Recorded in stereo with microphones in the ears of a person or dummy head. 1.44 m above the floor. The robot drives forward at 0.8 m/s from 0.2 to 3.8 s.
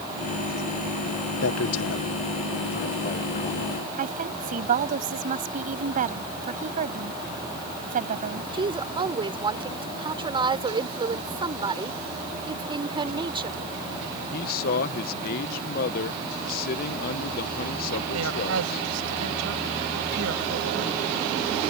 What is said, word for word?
Better to know. I fancy Valdos's must be even better, for he heard me, said Beverly. She's always wanting to patronize or influence somebody. It's in her nature. He saw his aged mother sitting under the honeysuckle tree.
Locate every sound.
1.4 s a man speaking: 80° left; by 3.9 s 30° left (ahead or behind)
4.0 s a woman speaking: 50° right (ahead or behind)
8.5 s a woman speaking: 25° right (ahead or behind)
14.3 s a man speaking: 55° left (ahead or behind)
18.1 s a man speaking: 85° right